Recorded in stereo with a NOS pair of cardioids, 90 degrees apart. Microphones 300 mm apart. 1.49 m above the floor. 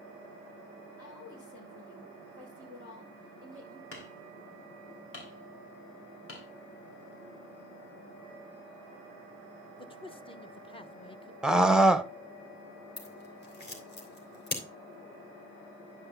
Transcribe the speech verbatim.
I always sent for you, if I steal it all, and yet you... The twisting of the pathway could... Ah!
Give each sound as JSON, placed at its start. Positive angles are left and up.
{"t": 1.0, "sound": "a woman speaking", "azimuth_deg": 70, "distance_m": 5.5}
{"t": 3.9, "sound": "hammering", "azimuth_deg": 50, "distance_m": 3.5}
{"t": 9.8, "sound": "a man speaking", "azimuth_deg": 20, "distance_m": 0.9}
{"t": 11.4, "sound": "a scream", "azimuth_deg": -5, "distance_m": 0.8}
{"t": 13.0, "sound": "scissors", "azimuth_deg": 35, "distance_m": 3.0}